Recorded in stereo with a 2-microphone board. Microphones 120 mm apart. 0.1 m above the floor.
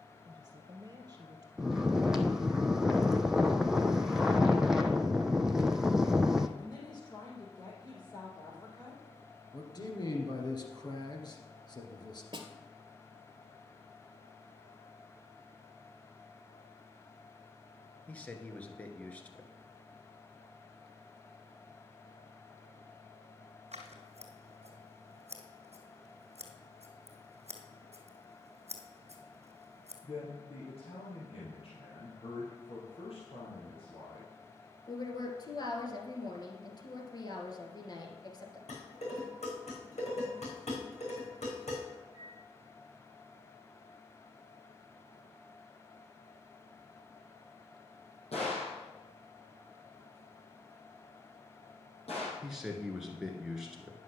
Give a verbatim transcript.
What do you mean by this, Craggs? Said the visitor. He said he was a bit used to it. Then the Italian image man heard for the first time in his life. We would work two hours every morning and two or three hours every night, except that. He said he was a bit used to it.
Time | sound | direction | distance
0.2 | a woman speaking | 30° right (ahead or behind) | 1.7 m
1.6 | snoring | 5° right (ahead or behind) | 0.7 m
6.6 | a woman speaking | 35° left (ahead or behind) | 4 m
9.5 | a man speaking | 40° left (ahead or behind) | 2 m
12.3 | a snare drum | 45° right (ahead or behind) | 1.5 m
18.1 | a man speaking | 15° left (ahead or behind) | 1.2 m
23.7 | scissors | 75° right (ahead or behind) | 1.9 m
30.0 | a man speaking | 60° left (ahead or behind) | 3 m
34.9 | a woman speaking | 40° left (ahead or behind) | 2 m
38.7 | dishes clattering | 80° left | 5.5 m
42.1 | a microwave | 65° left (ahead or behind) | 4 m
48.3 | a gunshot | 65° left (ahead or behind) | 4 m
52.4 | a man speaking | 5° right (ahead or behind) | 1.3 m